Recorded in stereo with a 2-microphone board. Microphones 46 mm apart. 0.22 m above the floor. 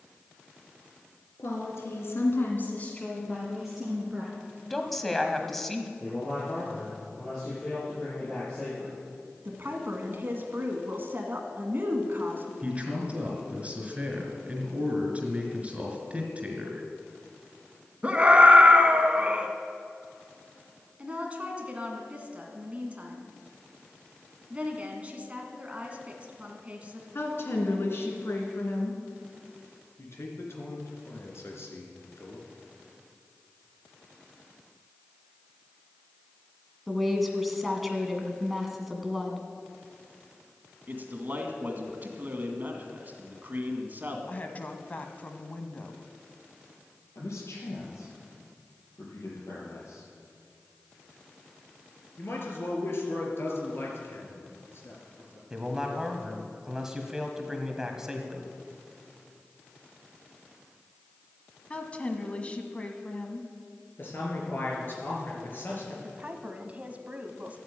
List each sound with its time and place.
1.4 s a woman speaking: 70° left (ahead or behind), 2.5 m; by 4.3 s 20° right (ahead or behind), 2.5 m
4.7 s a woman speaking: 5° left (ahead or behind), 1.1 m
6.0 s a man speaking: 20° left (ahead or behind), 5.5 m
9.4 s a woman speaking: 45° right (ahead or behind), 2 m
12.6 s a man speaking: 30° right (ahead or behind), 2 m
18.0 s a scream: 25° right (ahead or behind), 1.7 m
21.0 s a woman speaking: 25° right (ahead or behind), 2 m
27.1 s a woman speaking: 60° left (ahead or behind), 2.5 m
30.0 s a man speaking: 65° left (ahead or behind), 3 m
36.9 s a woman speaking: centre (ahead or behind), 1.7 m
40.9 s a man speaking: 40° right (ahead or behind), 2.0 m
44.3 s a woman speaking: 35° left (ahead or behind), 1.2 m
47.1 s a man speaking: 75° left (ahead or behind), 5 m
52.2 s a man speaking: 55° left (ahead or behind), 3.5 m
55.5 s a man speaking: 10° right (ahead or behind), 1.5 m
61.7 s a woman speaking: 25° left (ahead or behind), 1.4 m
64.0 s a man speaking: 50° left (ahead or behind), 4 m
66.0 s a woman speaking: 30° right (ahead or behind), 1.2 m